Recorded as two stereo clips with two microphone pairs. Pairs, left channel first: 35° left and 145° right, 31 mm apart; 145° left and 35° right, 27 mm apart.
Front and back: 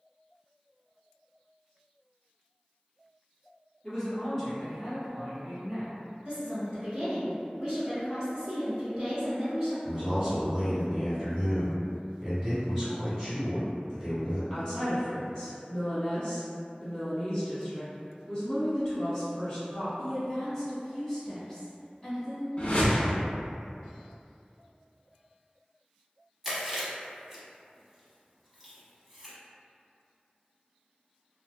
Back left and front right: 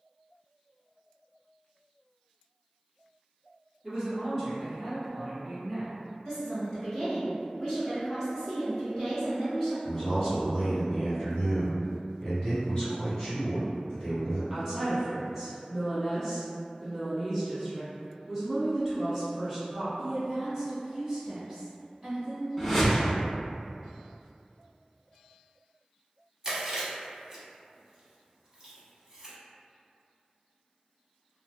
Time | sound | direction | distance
3.8 | a man speaking | 70° right | 1.6 m
6.2 | a woman speaking | straight behind | 1.8 m
9.8 | a man speaking | 145° left | 1.8 m
14.5 | a woman speaking | 35° left | 1.4 m
20.0 | a woman speaking | 15° left | 1.0 m
22.6 | a whoosh | 60° left | 0.6 m
26.4 | chewing | 80° right | 0.8 m